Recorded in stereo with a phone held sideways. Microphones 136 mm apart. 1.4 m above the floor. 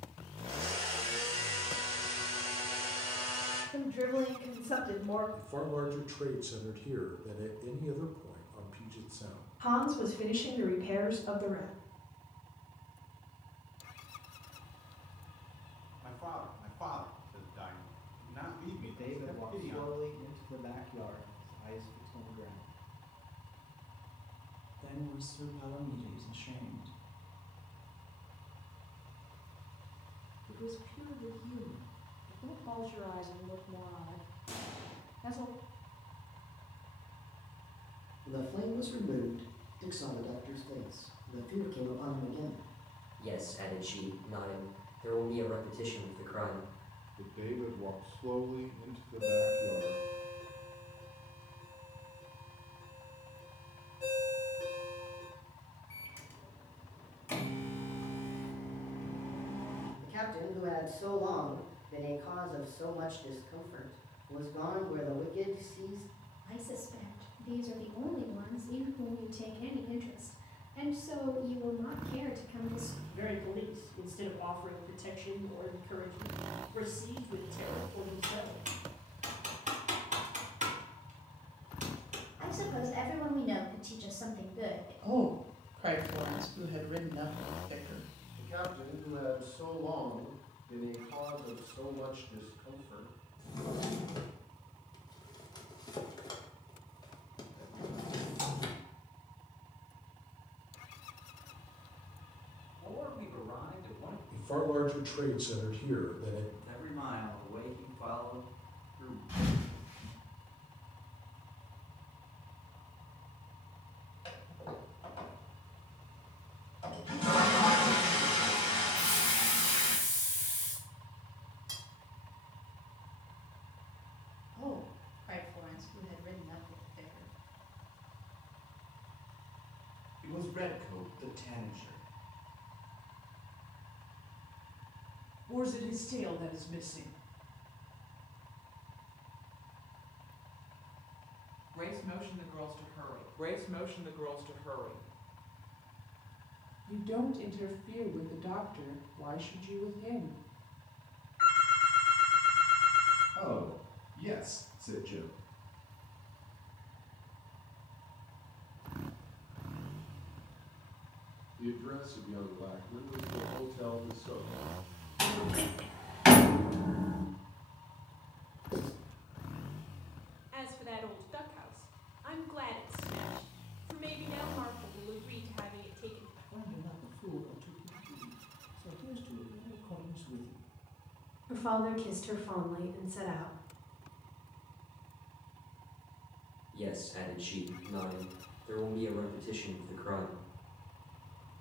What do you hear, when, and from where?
0.4 s a blender: 45° right (ahead or behind), 0.9 m
3.7 s a woman speaking: 60° left (ahead or behind), 1.1 m
5.3 s a man speaking: 20° right (ahead or behind), 0.5 m
9.6 s a woman speaking: 85° left, 1.0 m
16.0 s a man speaking: 10° right (ahead or behind), 0.8 m
18.8 s a man speaking: 75° left (ahead or behind), 0.7 m
24.8 s a woman speaking: 40° left (ahead or behind), 0.9 m
30.5 s a woman speaking: 80° left, 1.4 m
32.4 s a woman speaking: 30° left (ahead or behind), 0.7 m
34.5 s a pop: 45° left (ahead or behind), 1.2 m
38.2 s a man speaking: 65° left (ahead or behind), 1.4 m
43.2 s a man speaking: 25° left (ahead or behind), 1.4 m
47.2 s a man speaking: 55° right (ahead or behind), 0.6 m
49.2 s a ringtone: 60° left (ahead or behind), 1.7 m
55.9 s a microwave: 15° left (ahead or behind), 0.6 m
60.0 s a man speaking: 70° left (ahead or behind), 1.3 m
66.5 s a woman speaking: 40° left (ahead or behind), 1.5 m
73.1 s a man speaking: 70° left (ahead or behind), 1.1 m
78.2 s typing on a keyboard: 60° right (ahead or behind), 0.7 m
82.4 s a woman speaking: 25° left (ahead or behind), 1.4 m
85.0 s a woman speaking: 45° right (ahead or behind), 0.7 m
88.4 s a man speaking: 75° left (ahead or behind), 1.5 m
93.4 s a drawer: 30° left (ahead or behind), 0.5 m
98.4 s a splash: 75° left (ahead or behind), 1.4 m
102.8 s a man speaking: 30° left (ahead or behind), 1.1 m
104.3 s a man speaking: 35° left (ahead or behind), 1.3 m
106.5 s a man speaking: 65° left (ahead or behind), 1.5 m
109.3 s a thud: 15° right (ahead or behind), 1.2 m
114.2 s a toilet flushing: 40° left (ahead or behind), 1.3 m
119.0 s a hiss: 60° left (ahead or behind), 1.5 m
121.7 s cutlery clinking: 25° right (ahead or behind), 0.5 m
124.5 s a woman speaking: 30° left (ahead or behind), 1.6 m
130.2 s a man speaking: 80° left, 1.3 m
135.5 s a woman speaking: 75° left (ahead or behind), 1.5 m
141.7 s a woman speaking: 80° left, 1.2 m
143.4 s a woman speaking: 15° left (ahead or behind), 0.9 m
146.9 s a woman speaking: 35° left (ahead or behind), 1.7 m
151.4 s a phone ringing: 25° left (ahead or behind), 1.2 m
153.3 s a man speaking: 75° left (ahead or behind), 1.7 m
161.6 s a man speaking: 55° left (ahead or behind), 1.6 m
165.2 s a door slam: centre (ahead or behind), 1.0 m
168.7 s writing: 40° right (ahead or behind), 1.4 m
170.5 s a woman speaking: 15° right (ahead or behind), 0.6 m
176.4 s a man speaking: 60° left (ahead or behind), 0.8 m
181.5 s a woman speaking: 5° left (ahead or behind), 0.9 m
186.7 s a man speaking: 40° left (ahead or behind), 1.3 m